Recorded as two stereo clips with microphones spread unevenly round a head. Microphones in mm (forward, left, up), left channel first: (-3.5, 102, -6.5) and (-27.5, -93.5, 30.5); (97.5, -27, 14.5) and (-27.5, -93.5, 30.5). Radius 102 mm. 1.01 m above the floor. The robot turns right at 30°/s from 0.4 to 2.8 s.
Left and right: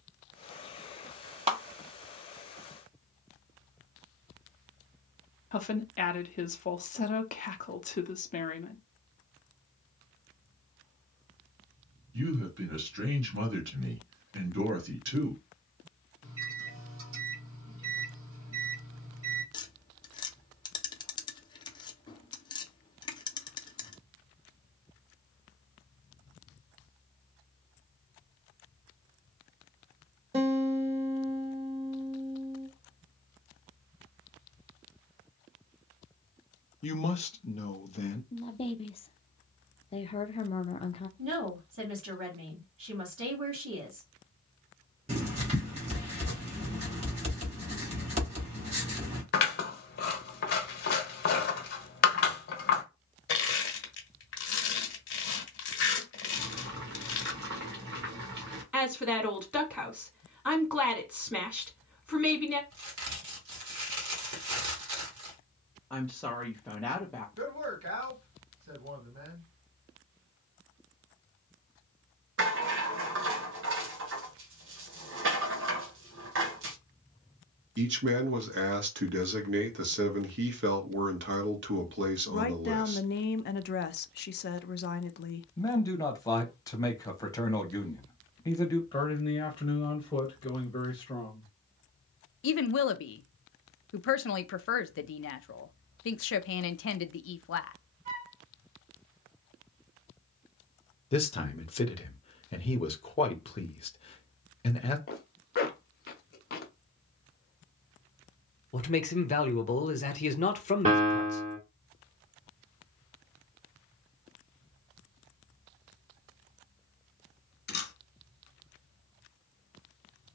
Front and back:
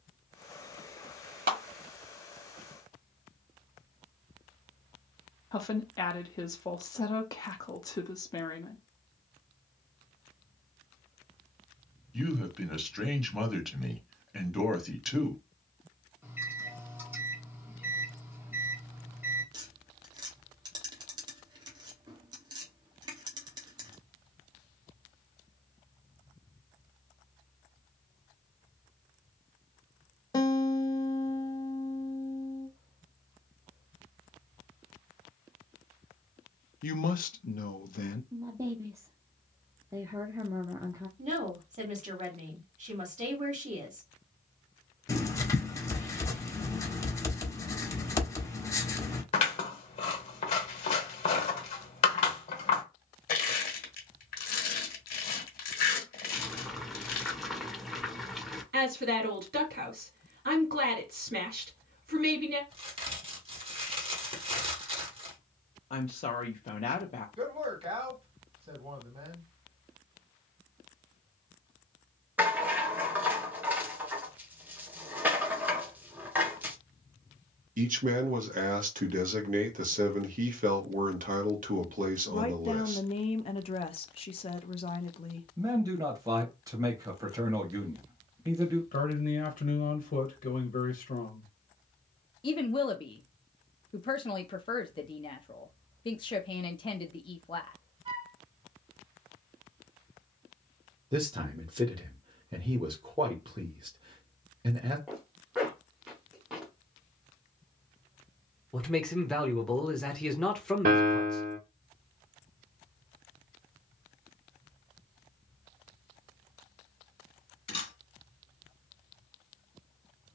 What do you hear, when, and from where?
1.5 s a clap: 160° right, 1.7 m; by 1.6 s 155° right, 1.7 m
5.5 s a woman speaking: 80° left, 0.7 m
12.1 s a man speaking: 65° right, 1.4 m
16.2 s a microwave: 75° right, 1.5 m
19.5 s tapping: 140° left, 0.6 m
30.3 s a guitar: 30° right, 1.0 m
36.8 s a man speaking: 30° left, 0.6 m
38.3 s a woman speaking: 135° left, 0.6 m
41.2 s a woman speaking: 115° right, 1.7 m
45.1 s writing: 40° right, 1.4 m
49.3 s scissors: 65° left, 1.2 m
53.3 s crushing: 50° left, 1.1 m
56.3 s boiling: 65° right, 1.2 m
58.7 s a woman speaking: 175° left, 1.5 m
62.7 s a crack: 105° right, 1.6 m
65.9 s a woman speaking: 5° left, 0.7 m
67.4 s a man speaking: 105° right, 1.9 m
72.4 s a rattle: 75° right, 1.2 m
77.8 s a man speaking: 130° right, 1.1 m
82.3 s a woman speaking: 70° left, 0.5 m
85.6 s a man speaking: 140° left, 1.1 m
88.9 s a man speaking: 10° left, 1.1 m
92.4 s a woman speaking: 90° left, 0.5 m
98.0 s a flute: 115° right, 1.4 m
101.1 s a man speaking: 140° left, 0.7 m
105.1 s a zipper: 125° left, 0.8 m
108.7 s a man speaking: 110° left, 0.8 m
110.8 s a piano: 150° right, 1.2 m
117.7 s a camera shutter: 70° left, 1.6 m